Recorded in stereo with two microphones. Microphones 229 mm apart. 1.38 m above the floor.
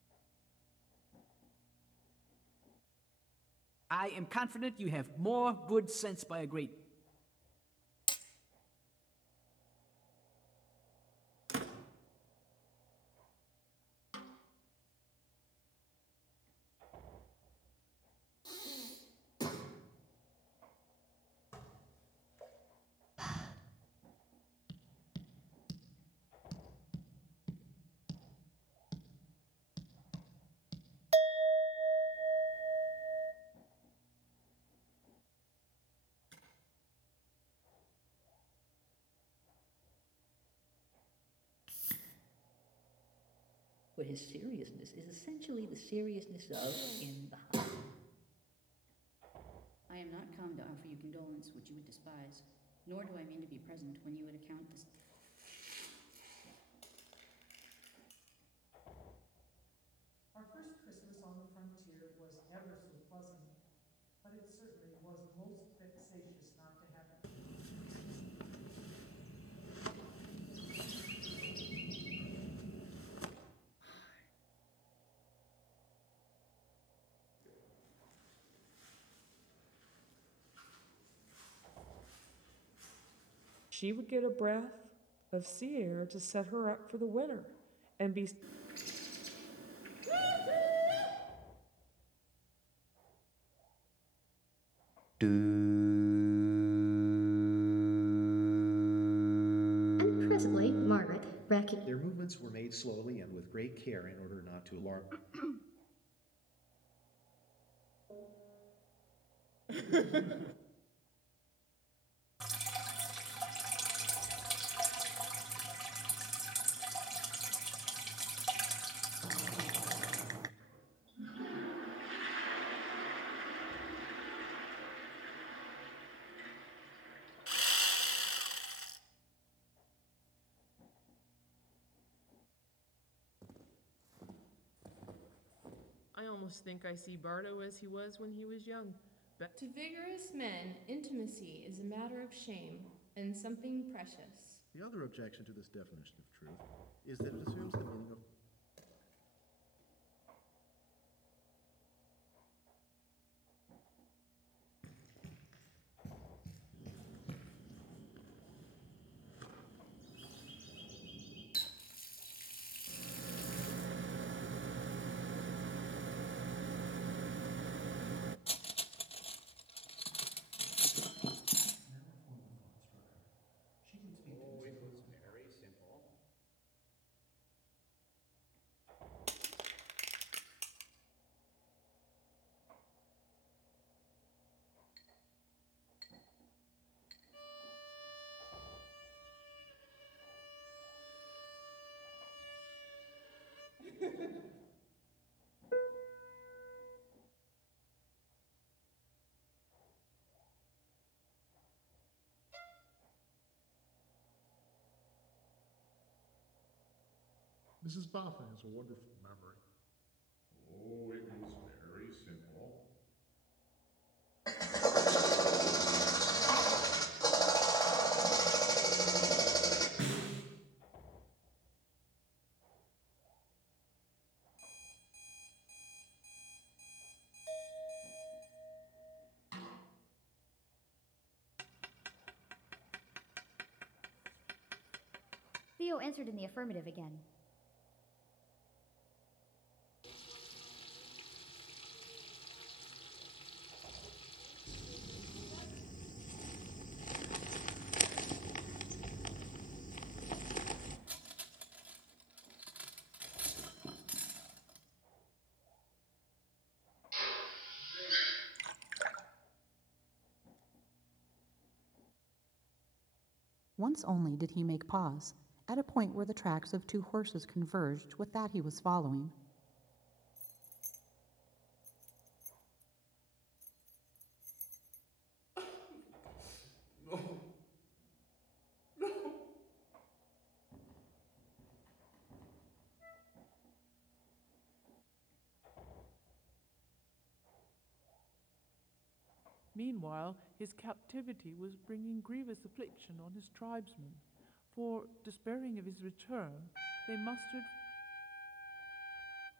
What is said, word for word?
I am confident you have more good sense by a great... But his seriousness is essentially the seriousness of in the heart. I am not come to offer you condolence, which you would despise, nor do I mean to be present when you would account this. Our first Christmas on the frontier was ever so pleasant, but it certainly was most vexatious not to have it. She would get a breath of sea air to set her up for the winter and be... And presently, Margaret, reckoning... Their movements were made slowly and with great care in order not to alarm... I almost think I see Bardo as he was when he was young. But to vigorous men, intimacy is a matter of shame and something precious. The other objection to this definition of truth is that it assumes the meaning of... Missus Bartha has a wonderful memory. Oh, it was very simple. Theo answered in the affirmative again. Once only did he make pause, at a point where the tracks of two horses converged with that he was following. No. No. Meanwhile, his captivity was bringing grievous affliction on his tribesmen, for, despairing of his return, they mustered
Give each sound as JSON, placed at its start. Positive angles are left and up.
{"t": 3.9, "sound": "a man speaking", "side_deg": 0, "distance_m": 0.6}
{"t": 8.1, "sound": "hammering", "side_deg": 20, "distance_m": 0.7}
{"t": 11.5, "sound": "a door slam", "side_deg": -60, "distance_m": 1.7}
{"t": 14.1, "sound": "a snare drum", "side_deg": 75, "distance_m": 1.7}
{"t": 18.4, "sound": "breathing", "side_deg": 20, "distance_m": 3.0}
{"t": 21.5, "sound": "dishes clattering", "side_deg": 10, "distance_m": 4.5}
{"t": 23.2, "sound": "breathing", "side_deg": 0, "distance_m": 1.3}
{"t": 24.7, "sound": "tapping", "side_deg": 20, "distance_m": 1.4}
{"t": 31.1, "sound": "a bell", "side_deg": -30, "distance_m": 0.7}
{"t": 36.3, "sound": "tapping", "side_deg": -55, "distance_m": 5.5}
{"t": 41.7, "sound": "a whoosh", "side_deg": 75, "distance_m": 1.4}
{"t": 44.0, "sound": "a man speaking", "side_deg": -35, "distance_m": 1.9}
{"t": 46.5, "sound": "breathing", "side_deg": -20, "distance_m": 2.5}
{"t": 49.9, "sound": "a woman speaking", "side_deg": -40, "distance_m": 2.5}
{"t": 54.9, "sound": "chopping", "side_deg": -40, "distance_m": 4.5}
{"t": 56.8, "sound": "crushing", "side_deg": 30, "distance_m": 5.5}
{"t": 60.3, "sound": "a woman speaking", "side_deg": 15, "distance_m": 9.5}
{"t": 67.2, "sound": "a bird", "side_deg": 70, "distance_m": 1.7}
{"t": 73.8, "sound": "whispering", "side_deg": 55, "distance_m": 0.8}
{"t": 77.4, "sound": "footsteps", "side_deg": 55, "distance_m": 8.0}
{"t": 83.7, "sound": "a woman speaking", "side_deg": -30, "distance_m": 0.9}
{"t": 88.4, "sound": "a bird", "side_deg": -80, "distance_m": 5.0}
{"t": 90.1, "sound": "a scream", "side_deg": -65, "distance_m": 1.7}
{"t": 95.2, "sound": "singing", "side_deg": -5, "distance_m": 0.9}
{"t": 100.0, "sound": "a woman speaking", "side_deg": 85, "distance_m": 1.9}
{"t": 101.9, "sound": "a man speaking", "side_deg": 45, "distance_m": 1.8}
{"t": 105.1, "sound": "throat clearing", "side_deg": 5, "distance_m": 0.6}
{"t": 108.1, "sound": "a piano", "side_deg": -20, "distance_m": 6.5}
{"t": 109.7, "sound": "laughter", "side_deg": -60, "distance_m": 0.9}
{"t": 112.4, "sound": "dripping", "side_deg": 0, "distance_m": 3.5}
{"t": 119.2, "sound": "typing on a keyboard", "side_deg": -15, "distance_m": 0.6}
{"t": 120.6, "sound": "a toilet flushing", "side_deg": -60, "distance_m": 7.0}
{"t": 127.5, "sound": "sawing", "side_deg": 75, "distance_m": 0.9}
{"t": 133.4, "sound": "footsteps", "side_deg": -15, "distance_m": 3.5}
{"t": 136.1, "sound": "a woman speaking", "side_deg": 65, "distance_m": 0.7}
{"t": 139.6, "sound": "a woman speaking", "side_deg": -35, "distance_m": 2.5}
{"t": 144.7, "sound": "a man speaking", "side_deg": 70, "distance_m": 0.9}
{"t": 147.2, "sound": "knocking", "side_deg": -75, "distance_m": 3.5}
{"t": 148.8, "sound": "a splash", "side_deg": -50, "distance_m": 6.0}
{"t": 154.8, "sound": "running footsteps", "side_deg": 65, "distance_m": 4.0}
{"t": 156.7, "sound": "a bird", "side_deg": 60, "distance_m": 6.0}
{"t": 161.5, "sound": "a running tap", "side_deg": 40, "distance_m": 1.7}
{"t": 162.9, "sound": "a rattle", "side_deg": -60, "distance_m": 0.6}
{"t": 168.5, "sound": "cutlery clinking", "side_deg": 25, "distance_m": 0.8}
{"t": 171.9, "sound": "a man speaking", "side_deg": -35, "distance_m": 9.0}
{"t": 174.1, "sound": "a man speaking", "side_deg": 45, "distance_m": 5.5}
{"t": 179.3, "sound": "crushing", "side_deg": -30, "distance_m": 1.3}
{"t": 185.0, "sound": "a clink", "side_deg": -5, "distance_m": 3.0}
{"t": 187.3, "sound": "a violin", "side_deg": 85, "distance_m": 2.0}
{"t": 193.8, "sound": "laughter", "side_deg": -45, "distance_m": 3.5}
{"t": 195.7, "sound": "a piano", "side_deg": 55, "distance_m": 0.7}
{"t": 202.5, "sound": "a violin", "side_deg": -10, "distance_m": 1.8}
{"t": 207.8, "sound": "a man speaking", "side_deg": -80, "distance_m": 1.3}
{"t": 210.5, "sound": "a man speaking", "side_deg": 45, "distance_m": 7.0}
{"t": 214.5, "sound": "a drill", "side_deg": 15, "distance_m": 2.0}
{"t": 220.0, "sound": "a snare drum", "side_deg": -60, "distance_m": 6.0}
{"t": 224.6, "sound": "an alarm clock", "side_deg": 15, "distance_m": 5.5}
{"t": 227.5, "sound": "a bell", "side_deg": 25, "distance_m": 1.4}
{"t": 229.5, "sound": "a snare drum", "side_deg": -55, "distance_m": 9.5}
{"t": 231.6, "sound": "ticking", "side_deg": -10, "distance_m": 0.9}
{"t": 235.8, "sound": "a woman speaking", "side_deg": 5, "distance_m": 0.7}
{"t": 240.0, "sound": "frying", "side_deg": 25, "distance_m": 1.6}
{"t": 244.7, "sound": "crumpling", "side_deg": 35, "distance_m": 1.3}
{"t": 251.1, "sound": "cutlery clinking", "side_deg": -5, "distance_m": 1.8}
{"t": 257.1, "sound": "a drill", "side_deg": -40, "distance_m": 9.5}
{"t": 258.6, "sound": "dripping", "side_deg": -60, "distance_m": 0.7}
{"t": 263.8, "sound": "a woman speaking", "side_deg": -15, "distance_m": 0.5}
{"t": 270.4, "sound": "keys jangling", "side_deg": 30, "distance_m": 0.8}
{"t": 275.6, "sound": "crying", "side_deg": 10, "distance_m": 4.0}
{"t": 280.7, "sound": "a rattle", "side_deg": 10, "distance_m": 7.0}
{"t": 283.0, "sound": "a flute", "side_deg": 45, "distance_m": 4.5}
{"t": 289.8, "sound": "a woman speaking", "side_deg": -10, "distance_m": 0.6}
{"t": 296.8, "sound": "a trumpet", "side_deg": 45, "distance_m": 0.7}